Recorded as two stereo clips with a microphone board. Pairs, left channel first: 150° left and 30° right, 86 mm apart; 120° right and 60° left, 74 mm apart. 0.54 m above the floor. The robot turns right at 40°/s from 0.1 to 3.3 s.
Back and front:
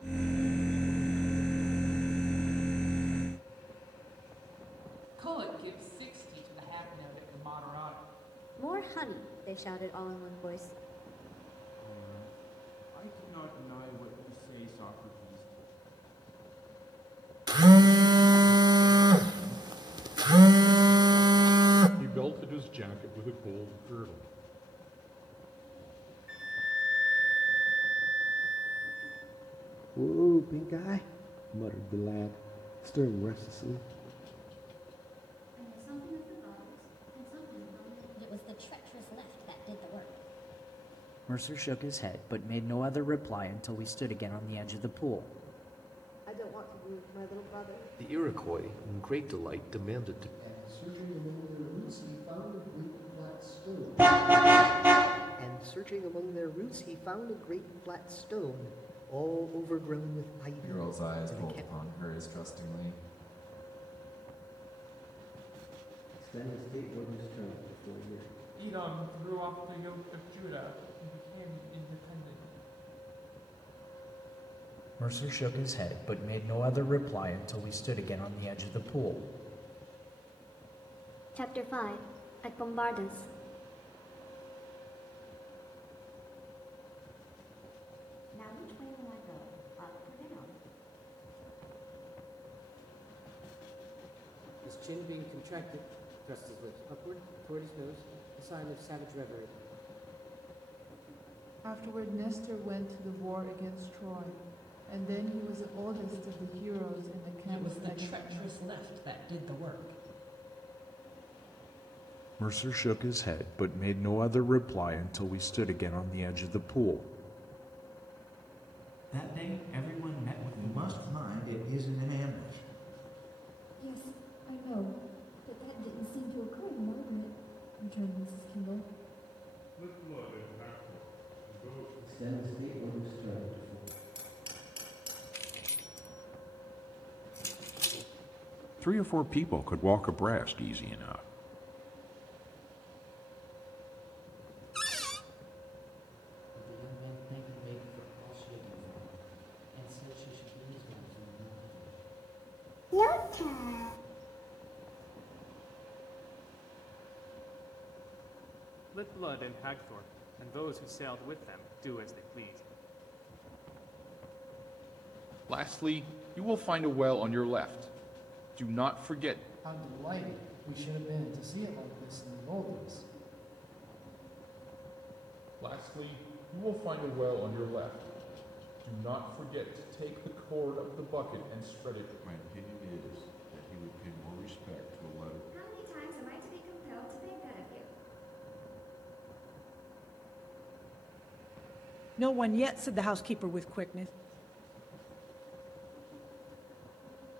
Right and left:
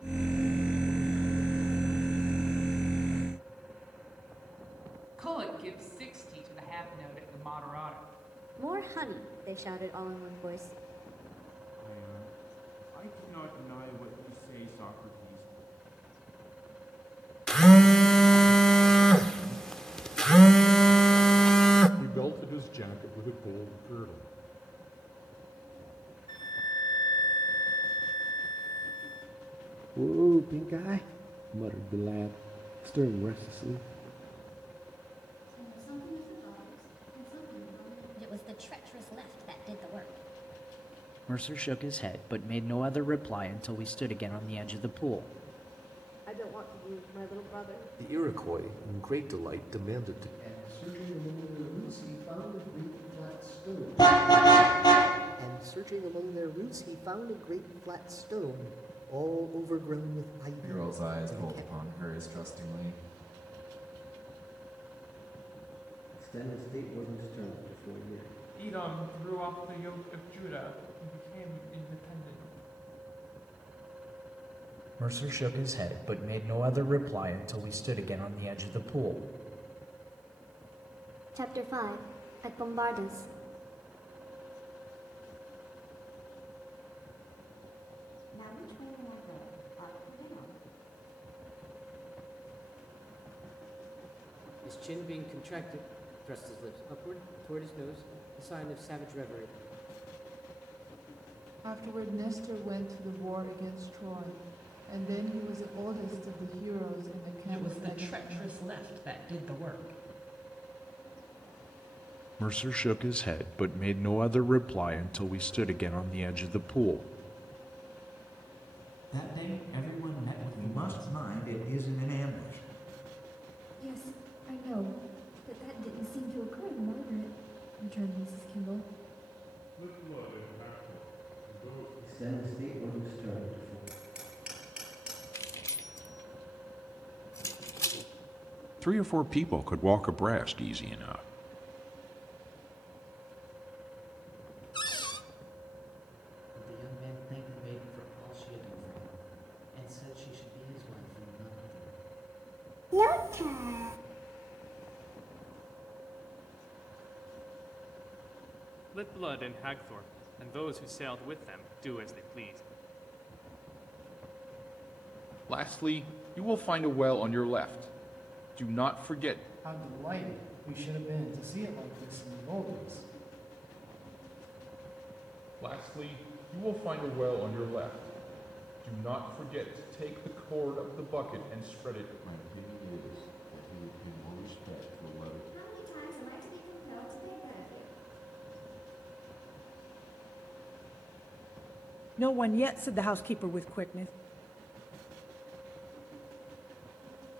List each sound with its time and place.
5.2 s a woman speaking: 25° right, 4.5 m
8.6 s a woman speaking: 100° left, 1.6 m
11.8 s a man speaking: straight behind, 4.5 m
17.5 s a phone buzzing: 40° right, 0.9 m
22.0 s a man speaking: 100° right, 1.6 m
26.3 s a flute: 110° right, 2.5 m
30.0 s a man speaking: 115° left, 0.8 m
35.6 s a woman speaking: 90° right, 8.5 m
38.2 s a woman speaking: 145° left, 3 m
41.3 s a man speaking: 175° left, 0.8 m
46.3 s a woman speaking: 175° left, 1.6 m
48.0 s a man speaking: 40° left, 1.8 m
50.4 s a man speaking: 50° right, 10 m
54.0 s a car horn: 95° right, 5.5 m
55.4 s a man speaking: 75° left, 1.9 m
60.6 s a man speaking: 120° left, 3.5 m
66.1 s a man speaking: 165° right, 6.5 m
68.6 s a woman speaking: 55° right, 3.5 m
75.0 s a man speaking: 105° left, 2.5 m
81.4 s a woman speaking: 80° left, 1.6 m
88.3 s a woman speaking: 140° right, 5.5 m
94.7 s a man speaking: 30° right, 1.8 m
101.6 s a woman speaking: 20° left, 3 m
107.5 s a woman speaking: 10° right, 4.5 m
112.4 s a man speaking: 170° left, 0.8 m
119.1 s a man speaking: 140° right, 5 m
120.5 s a man speaking: 65° right, 4.5 m
123.8 s a woman speaking: 155° left, 3.5 m
129.8 s a man speaking: 145° right, 8 m
132.0 s a man speaking: 20° right, 8 m
133.9 s hammering: 20° right, 10 m
135.3 s keys jangling: 160° right, 1.0 m
138.8 s a man speaking: 140° left, 0.6 m
144.8 s a cupboard door: 125° right, 0.7 m
146.6 s a man speaking: 25° right, 7 m
152.9 s a child speaking: 105° left, 1.0 m
158.9 s a man speaking: 155° left, 1.2 m
165.5 s a man speaking: 85° right, 0.8 m
169.6 s a man speaking: straight ahead, 4 m
175.6 s a man speaking: 15° right, 2.5 m
182.2 s a man speaking: 120° right, 3.5 m
185.5 s a woman speaking: 95° right, 8.5 m
192.2 s a woman speaking: 130° right, 0.6 m